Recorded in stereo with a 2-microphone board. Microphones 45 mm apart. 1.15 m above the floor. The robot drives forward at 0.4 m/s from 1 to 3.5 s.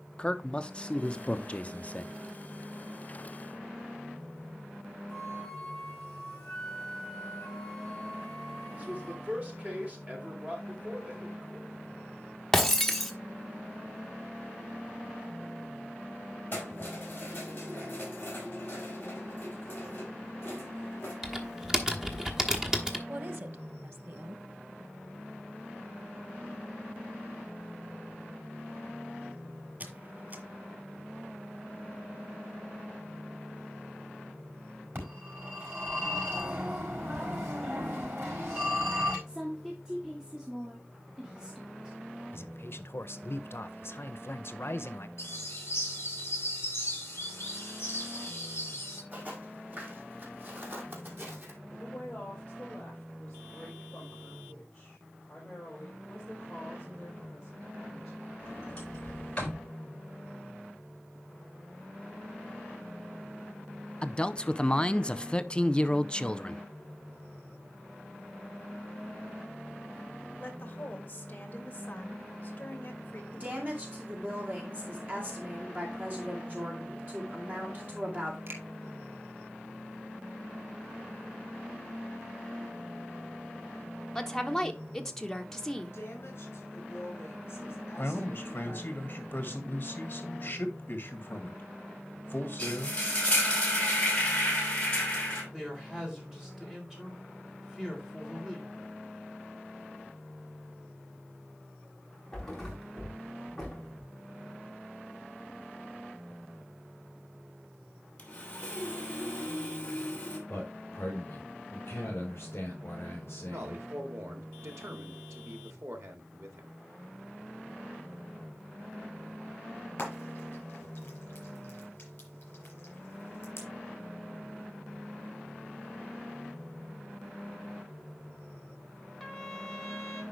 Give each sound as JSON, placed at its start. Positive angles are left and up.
{"t": 0.2, "sound": "a man speaking", "side_deg": 20, "distance_m": 0.9}
{"t": 5.1, "sound": "a flute", "side_deg": 10, "distance_m": 4.5}
{"t": 8.7, "sound": "a man speaking", "side_deg": -35, "distance_m": 3.0}
{"t": 12.5, "sound": "breaking glass", "side_deg": 5, "distance_m": 1.2}
{"t": 16.5, "sound": "keys jangling", "side_deg": 40, "distance_m": 5.0}
{"t": 21.2, "sound": "typing on a keyboard", "side_deg": -10, "distance_m": 1.2}
{"t": 23.1, "sound": "a woman speaking", "side_deg": -60, "distance_m": 0.8}
{"t": 29.8, "sound": "a squeak", "side_deg": -40, "distance_m": 1.7}
{"t": 35.0, "sound": "a phone ringing", "side_deg": -45, "distance_m": 4.5}
{"t": 39.3, "sound": "a woman speaking", "side_deg": -10, "distance_m": 1.7}
{"t": 42.3, "sound": "a man speaking", "side_deg": 60, "distance_m": 0.5}
{"t": 45.2, "sound": "a bird", "side_deg": 65, "distance_m": 6.0}
{"t": 49.1, "sound": "footsteps", "side_deg": -35, "distance_m": 3.5}
{"t": 51.6, "sound": "a woman speaking", "side_deg": 15, "distance_m": 5.0}
{"t": 58.4, "sound": "a sliding door", "side_deg": 30, "distance_m": 6.0}
{"t": 64.0, "sound": "a man speaking", "side_deg": 20, "distance_m": 0.5}
{"t": 70.4, "sound": "a woman speaking", "side_deg": 35, "distance_m": 2.0}
{"t": 73.3, "sound": "a woman speaking", "side_deg": -40, "distance_m": 2.5}
{"t": 78.5, "sound": "a finger snap", "side_deg": -60, "distance_m": 3.0}
{"t": 84.2, "sound": "a woman speaking", "side_deg": 10, "distance_m": 1.1}
{"t": 85.8, "sound": "a woman speaking", "side_deg": 55, "distance_m": 5.5}
{"t": 88.0, "sound": "a man speaking", "side_deg": 45, "distance_m": 1.8}
{"t": 92.6, "sound": "frying", "side_deg": 25, "distance_m": 5.5}
{"t": 95.5, "sound": "a man speaking", "side_deg": -10, "distance_m": 3.5}
{"t": 102.3, "sound": "a thud", "side_deg": 5, "distance_m": 4.0}
{"t": 108.2, "sound": "sawing", "side_deg": 30, "distance_m": 2.5}
{"t": 110.5, "sound": "a man speaking", "side_deg": 60, "distance_m": 4.5}
{"t": 113.5, "sound": "a man speaking", "side_deg": -80, "distance_m": 2.0}
{"t": 120.0, "sound": "frying", "side_deg": 40, "distance_m": 5.5}
{"t": 123.6, "sound": "a pop", "side_deg": 65, "distance_m": 4.0}
{"t": 129.2, "sound": "a trumpet", "side_deg": 5, "distance_m": 2.5}